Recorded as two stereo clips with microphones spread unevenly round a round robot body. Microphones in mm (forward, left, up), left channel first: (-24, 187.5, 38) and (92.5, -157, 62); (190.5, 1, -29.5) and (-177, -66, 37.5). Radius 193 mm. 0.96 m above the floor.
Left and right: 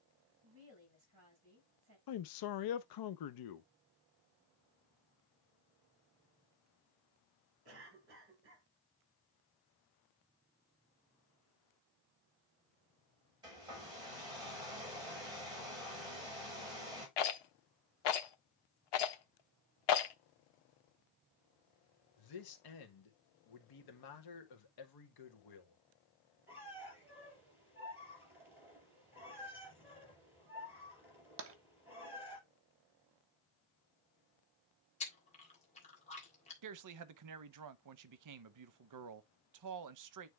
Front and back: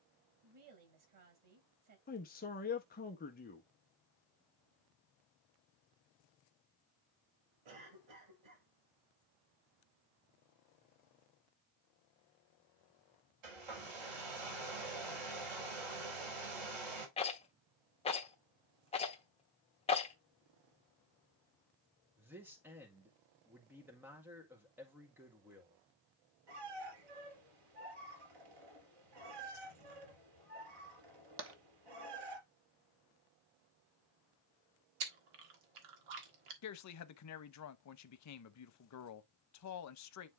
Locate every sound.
0.4 s a woman speaking: 130° right, 5 m
2.1 s a man speaking: 75° left, 0.6 m
7.7 s a cough: 130° right, 6 m
13.4 s a hair dryer: 150° right, 4.5 m
17.2 s a rattle: 90° left, 1.1 m
22.2 s a man speaking: 100° left, 1.8 m
26.5 s a squeak: 155° right, 3.5 m
31.4 s tapping: 115° right, 0.8 m
35.0 s chewing: 175° right, 1.6 m
36.6 s a man speaking: 30° right, 0.8 m